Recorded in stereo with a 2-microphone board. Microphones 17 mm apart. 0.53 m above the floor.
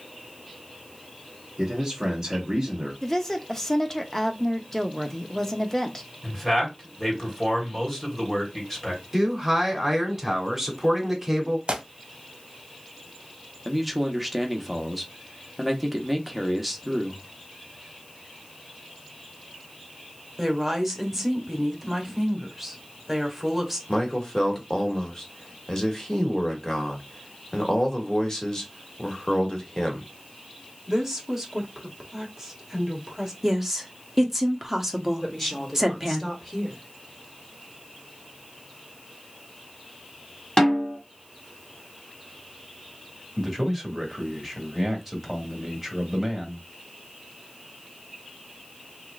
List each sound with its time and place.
1.6 s a man speaking: 35° right (ahead or behind), 1.7 m
3.0 s a woman speaking: 20° left (ahead or behind), 0.8 m
6.2 s a man speaking: 15° left (ahead or behind), 2 m
9.1 s a man speaking: 20° right (ahead or behind), 1.5 m
11.7 s tearing paper: 65° right (ahead or behind), 0.8 m
13.7 s a man speaking: 5° right (ahead or behind), 0.8 m
20.4 s a woman speaking: 10° right (ahead or behind), 1.2 m
23.9 s a man speaking: 35° left (ahead or behind), 1.3 m
30.9 s a woman speaking: 15° right (ahead or behind), 1.4 m
33.4 s a woman speaking: 15° right (ahead or behind), 0.9 m
35.2 s a woman speaking: 15° left (ahead or behind), 1.8 m
40.6 s a snare drum: 40° left (ahead or behind), 1.7 m
43.4 s a man speaking: 5° right (ahead or behind), 1.7 m